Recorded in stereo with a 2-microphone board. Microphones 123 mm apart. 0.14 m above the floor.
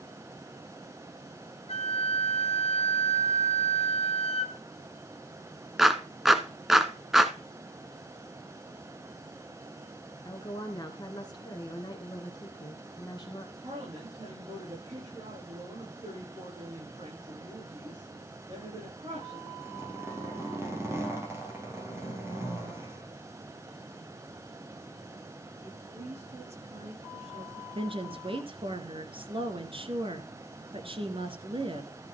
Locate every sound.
1.7 s a flute: 60° left (ahead or behind), 1.3 m
5.8 s a clap: 5° right (ahead or behind), 1.3 m
10.2 s a woman speaking: 35° left (ahead or behind), 1.3 m
13.6 s a woman speaking: 40° right (ahead or behind), 8 m
19.6 s a zipper: 20° right (ahead or behind), 3.5 m
25.6 s a woman speaking: 60° right (ahead or behind), 6 m
27.8 s a woman speaking: 50° right (ahead or behind), 1.6 m